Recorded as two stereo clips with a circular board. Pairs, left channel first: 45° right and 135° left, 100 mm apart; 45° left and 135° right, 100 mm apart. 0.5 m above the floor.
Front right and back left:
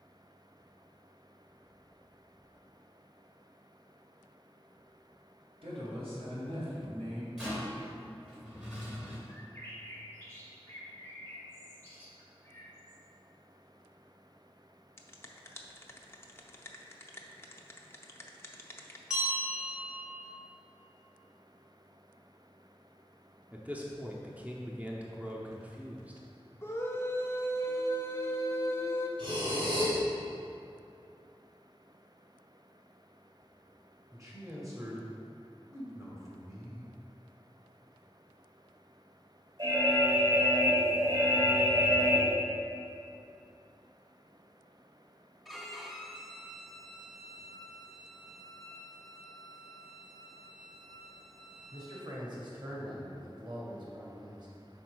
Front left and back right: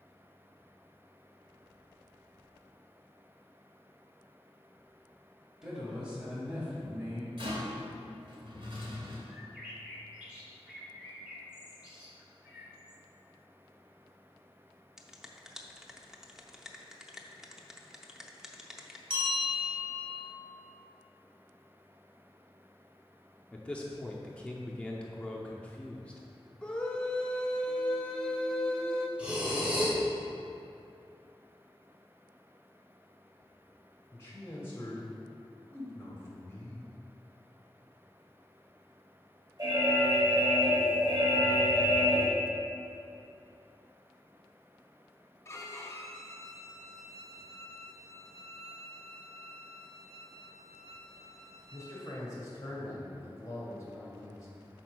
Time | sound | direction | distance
5.6 | a man speaking | 140° left | 2 m
7.4 | a rattle | 145° right | 2.5 m
9.3 | a bird | 65° right | 1.3 m
15.0 | a finger snap | 55° right | 0.6 m
19.1 | a bell | 145° right | 2.0 m
23.5 | a man speaking | 100° left | 0.7 m
26.6 | a scream | 25° right | 0.7 m
29.2 | breathing | 150° left | 1.8 m
34.1 | a man speaking | 100° left | 1.6 m
39.6 | an alarm | straight behind | 1.7 m
45.5 | a violin | 45° left | 0.6 m
51.7 | a man speaking | 100° left | 2 m